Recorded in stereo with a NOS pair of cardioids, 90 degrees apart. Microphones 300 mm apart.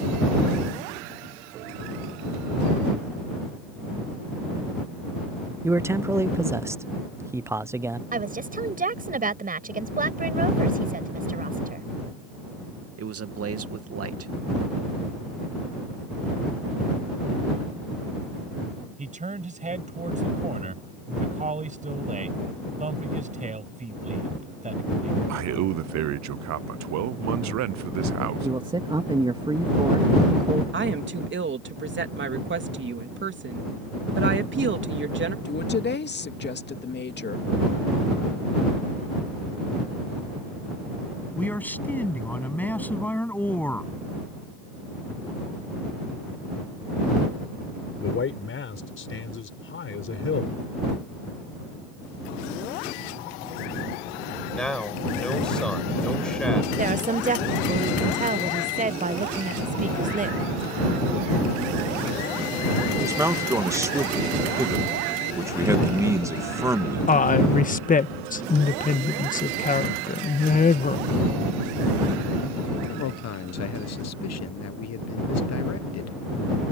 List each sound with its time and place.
5.6 s a man speaking: 10° right
8.1 s a woman speaking: 30° right
13.0 s a man speaking: 50° right
19.0 s a man speaking: 25° right
25.3 s a man speaking: 65° right
28.4 s a man speaking: 15° right
30.7 s a woman speaking: 40° right
35.5 s a woman speaking: 35° left
41.4 s a man speaking: 5° left
48.0 s a man speaking: 45° left
54.5 s a man speaking: straight ahead
56.8 s a woman speaking: 25° right
63.0 s a man speaking: 10° right
67.1 s a woman speaking: 25° left
72.8 s a man speaking: 60° left